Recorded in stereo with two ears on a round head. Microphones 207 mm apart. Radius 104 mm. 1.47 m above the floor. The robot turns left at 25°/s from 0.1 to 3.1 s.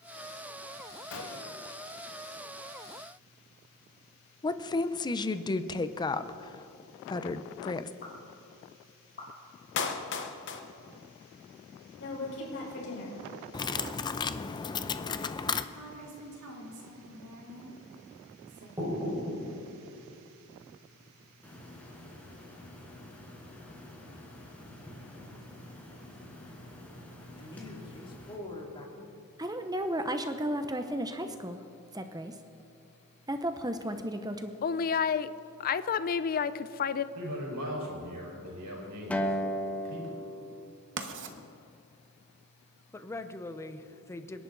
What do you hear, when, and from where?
1.1 s a gunshot: 65° left (ahead or behind), 1.3 m; by 1.6 s 50° left (ahead or behind), 1.3 m
4.4 s a woman speaking: 20° left (ahead or behind), 0.7 m
8.0 s a pop: 40° left (ahead or behind), 3.5 m
9.8 s a clap: 50° left (ahead or behind), 1.3 m
12.0 s a woman speaking: 55° left (ahead or behind), 4.5 m
13.5 s cutlery clinking: 20° left (ahead or behind), 0.5 m
15.8 s a woman speaking: 70° right (ahead or behind), 4 m
18.8 s knocking: 15° right (ahead or behind), 5.5 m
21.4 s a hiss: 5° left (ahead or behind), 3 m
27.4 s a man speaking: 20° left (ahead or behind), 2.5 m
29.4 s a woman speaking: 15° right (ahead or behind), 0.7 m
34.6 s a woman speaking: 40° left (ahead or behind), 0.5 m
37.1 s a man speaking: 85° right, 4.5 m
39.1 s a guitar: 5° left (ahead or behind), 0.9 m
41.0 s writing: 55° right (ahead or behind), 1.3 m
42.9 s a woman speaking: 10° left (ahead or behind), 0.9 m